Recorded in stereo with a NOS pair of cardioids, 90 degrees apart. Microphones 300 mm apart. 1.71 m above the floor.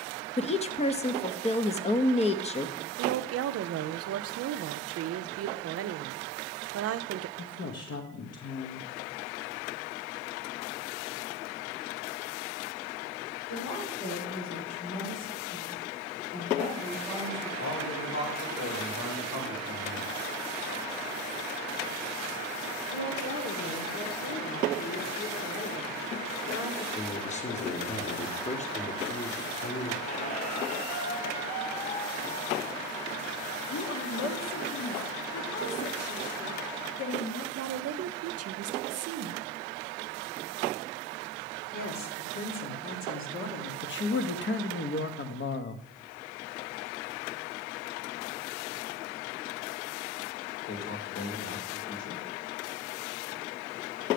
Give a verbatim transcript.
Could each person fulfill his own nature? The old elder rose or snowball tree is beautiful anyway, but I think it... I feel sharp and tired. The last day is a tremendous success, and every one of the all of the lots of buildings on the public domain. The old elder rose or snowball tree is beautiful anyway, but I think... As soon as they invited, they burst into tears of pain. She would return to New York on the morrow.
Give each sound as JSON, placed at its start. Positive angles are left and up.
{"t": 0.4, "sound": "a woman speaking", "azimuth_deg": 20, "distance_m": 0.8}
{"t": 3.0, "sound": "a woman speaking", "azimuth_deg": -50, "distance_m": 0.6}
{"t": 7.4, "sound": "a woman speaking", "azimuth_deg": 55, "distance_m": 1.2}
{"t": 13.5, "sound": "a woman speaking", "azimuth_deg": 70, "distance_m": 5.5}
{"t": 17.6, "sound": "a man speaking", "azimuth_deg": 60, "distance_m": 3.0}
{"t": 22.9, "sound": "a woman speaking", "azimuth_deg": 55, "distance_m": 2.0}
{"t": 26.9, "sound": "a man speaking", "azimuth_deg": 25, "distance_m": 1.1}
{"t": 30.1, "sound": "a squeak", "azimuth_deg": 50, "distance_m": 2.0}
{"t": 33.7, "sound": "a woman speaking", "azimuth_deg": 60, "distance_m": 1.7}
{"t": 37.5, "sound": "a woman speaking", "azimuth_deg": -55, "distance_m": 0.7}
{"t": 41.7, "sound": "a woman speaking", "azimuth_deg": 65, "distance_m": 2.0}
{"t": 43.8, "sound": "a man speaking", "azimuth_deg": 40, "distance_m": 1.0}
{"t": 50.7, "sound": "a man speaking", "azimuth_deg": 60, "distance_m": 2.5}